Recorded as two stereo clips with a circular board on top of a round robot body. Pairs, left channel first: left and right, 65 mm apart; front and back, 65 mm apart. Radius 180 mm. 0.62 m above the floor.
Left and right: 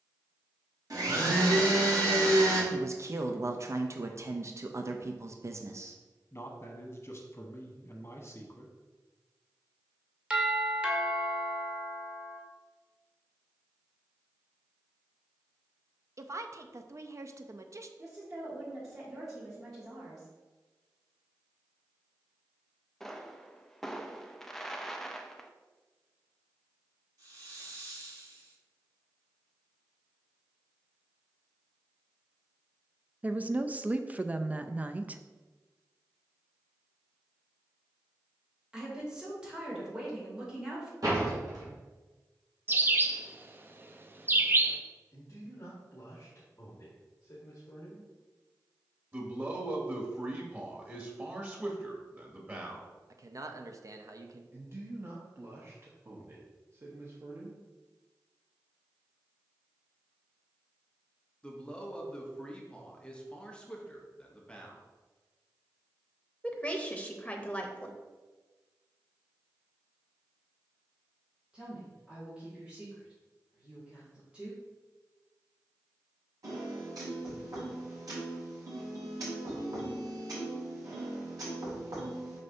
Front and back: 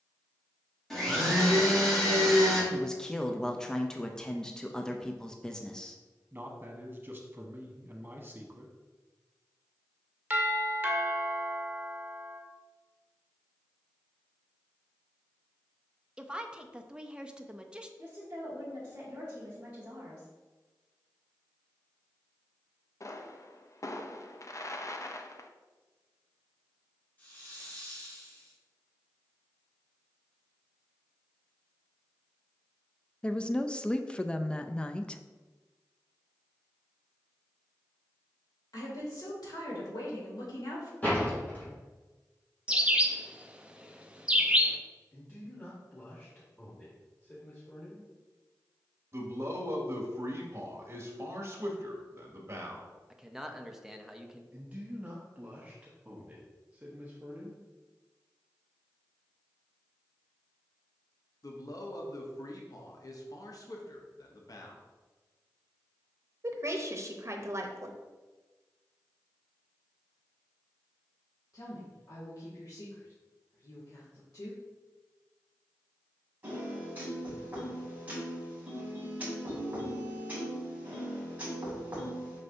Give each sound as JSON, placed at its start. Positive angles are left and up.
{"t": 0.9, "sound": "a blender", "azimuth_deg": -85, "distance_m": 2.5}
{"t": 2.7, "sound": "a man speaking", "azimuth_deg": -75, "distance_m": 0.7}
{"t": 6.3, "sound": "a man speaking", "azimuth_deg": 125, "distance_m": 1.1}
{"t": 10.3, "sound": "a doorbell", "azimuth_deg": -145, "distance_m": 1.8}
{"t": 16.2, "sound": "a woman speaking", "azimuth_deg": -110, "distance_m": 0.8}
{"t": 18.0, "sound": "a woman speaking", "azimuth_deg": -120, "distance_m": 2.0}
{"t": 23.0, "sound": "a pop", "azimuth_deg": 10, "distance_m": 0.8}
{"t": 27.2, "sound": "a hiss", "azimuth_deg": -65, "distance_m": 2.5}
{"t": 33.2, "sound": "a woman speaking", "azimuth_deg": -55, "distance_m": 0.6}
{"t": 38.7, "sound": "a woman speaking", "azimuth_deg": -10, "distance_m": 2.5}
{"t": 41.0, "sound": "a door slam", "azimuth_deg": -65, "distance_m": 2.5}
{"t": 42.7, "sound": "a bird", "azimuth_deg": -115, "distance_m": 0.8}
{"t": 45.1, "sound": "a man speaking", "azimuth_deg": 55, "distance_m": 1.6}
{"t": 49.1, "sound": "a man speaking", "azimuth_deg": -145, "distance_m": 1.9}
{"t": 53.1, "sound": "a man speaking", "azimuth_deg": -100, "distance_m": 0.9}
{"t": 54.5, "sound": "a man speaking", "azimuth_deg": -120, "distance_m": 1.1}
{"t": 61.4, "sound": "a man speaking", "azimuth_deg": 15, "distance_m": 1.2}
{"t": 66.4, "sound": "a woman speaking", "azimuth_deg": 160, "distance_m": 0.9}
{"t": 71.5, "sound": "a woman speaking", "azimuth_deg": -15, "distance_m": 1.9}
{"t": 76.4, "sound": "a piano", "azimuth_deg": -115, "distance_m": 2.5}